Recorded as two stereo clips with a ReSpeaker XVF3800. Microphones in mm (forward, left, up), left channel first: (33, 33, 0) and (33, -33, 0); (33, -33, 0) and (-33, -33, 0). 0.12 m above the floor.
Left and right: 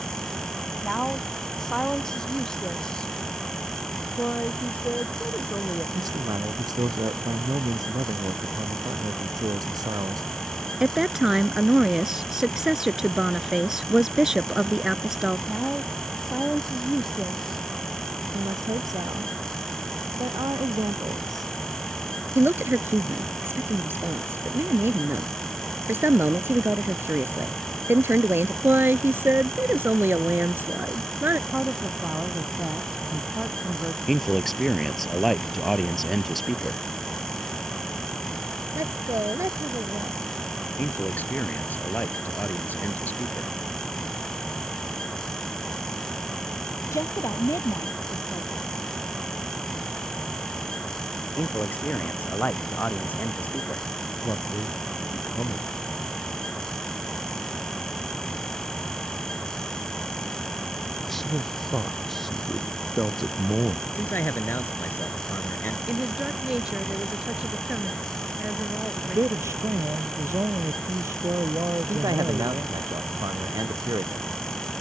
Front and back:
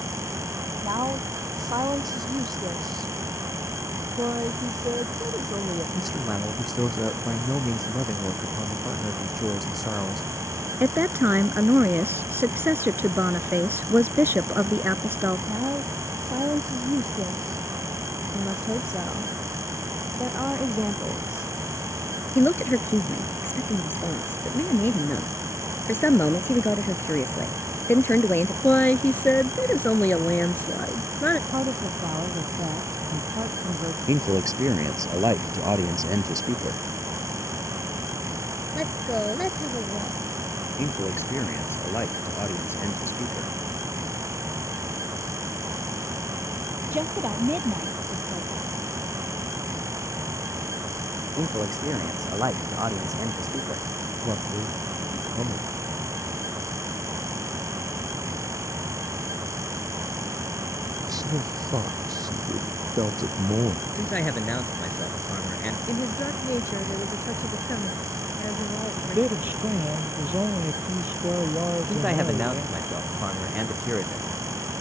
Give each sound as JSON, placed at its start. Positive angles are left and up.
{"t": 0.8, "sound": "a woman speaking", "azimuth_deg": 175}
{"t": 4.2, "sound": "a woman speaking", "azimuth_deg": 155}
{"t": 6.0, "sound": "a man speaking", "azimuth_deg": -90}
{"t": 10.8, "sound": "a woman speaking", "azimuth_deg": -165}
{"t": 15.5, "sound": "a woman speaking", "azimuth_deg": 175}
{"t": 18.3, "sound": "a woman speaking", "azimuth_deg": -105}
{"t": 22.4, "sound": "a woman speaking", "azimuth_deg": -45}
{"t": 28.6, "sound": "a woman speaking", "azimuth_deg": -50}
{"t": 31.5, "sound": "a woman speaking", "azimuth_deg": -170}
{"t": 34.1, "sound": "a man speaking", "azimuth_deg": 175}
{"t": 38.8, "sound": "a woman speaking", "azimuth_deg": -85}
{"t": 40.8, "sound": "a man speaking", "azimuth_deg": 35}
{"t": 46.9, "sound": "a woman speaking", "azimuth_deg": 125}
{"t": 51.4, "sound": "a man speaking", "azimuth_deg": 155}
{"t": 54.2, "sound": "a man speaking", "azimuth_deg": 155}
{"t": 61.0, "sound": "a man speaking", "azimuth_deg": 175}
{"t": 64.0, "sound": "a man speaking", "azimuth_deg": 55}
{"t": 65.9, "sound": "a woman speaking", "azimuth_deg": -20}
{"t": 69.0, "sound": "a man speaking", "azimuth_deg": -125}
{"t": 71.9, "sound": "a man speaking", "azimuth_deg": -105}